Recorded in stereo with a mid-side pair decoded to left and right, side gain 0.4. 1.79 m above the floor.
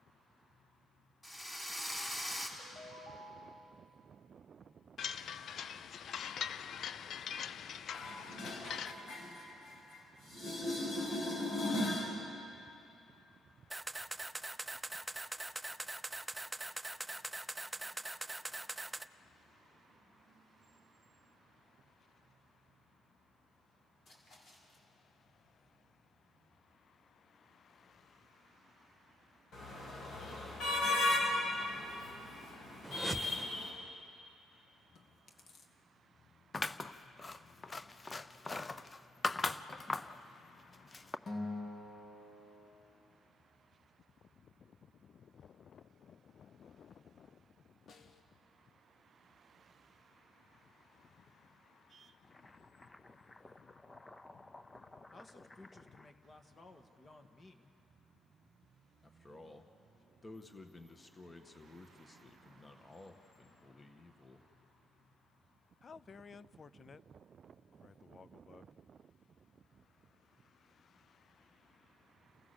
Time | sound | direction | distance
1.2 | a drill | 20° left | 5 m
2.6 | a ringtone | 50° left | 5.5 m
5.0 | a chime | 65° left | 0.5 m
7.9 | dishes clattering | 65° left | 6 m
13.7 | a camera shutter | 15° right | 0.6 m
24.1 | a splash | 50° left | 6 m
29.5 | a car horn | 70° left | 6 m
32.8 | a whoosh | 20° right | 1.6 m
35.0 | chewing | 60° left | 1.7 m
36.5 | scissors | 25° left | 0.7 m
41.3 | a guitar | 45° left | 3.5 m
47.9 | a snare drum | 55° left | 1.3 m
52.2 | boiling | 20° left | 0.8 m
55.1 | a man speaking | 35° left | 1.9 m
59.0 | a man speaking | 20° left | 1.7 m
65.8 | a man speaking | 35° left | 0.5 m